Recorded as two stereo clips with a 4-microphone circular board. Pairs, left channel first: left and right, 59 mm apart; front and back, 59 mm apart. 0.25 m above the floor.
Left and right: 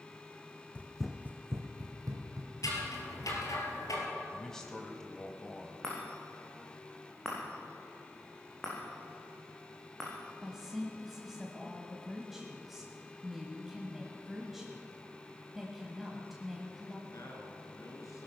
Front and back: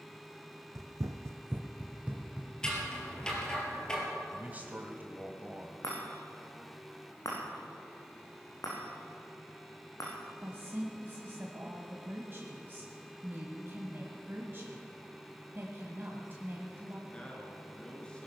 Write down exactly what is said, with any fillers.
And he started to walk on. Of simplest of all the virtues, you can make virtue. They cannot make love.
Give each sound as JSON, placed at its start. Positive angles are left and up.
{"t": 0.8, "sound": "running footsteps", "azimuth_deg": 155, "distance_m": 0.8}
{"t": 2.6, "sound": "scissors", "azimuth_deg": 75, "distance_m": 3.0}
{"t": 4.3, "sound": "a man speaking", "azimuth_deg": 160, "distance_m": 1.2}
{"t": 5.8, "sound": "a chime", "azimuth_deg": 10, "distance_m": 4.5}
{"t": 10.4, "sound": "a woman speaking", "azimuth_deg": -175, "distance_m": 1.6}
{"t": 17.1, "sound": "a man speaking", "azimuth_deg": 75, "distance_m": 3.0}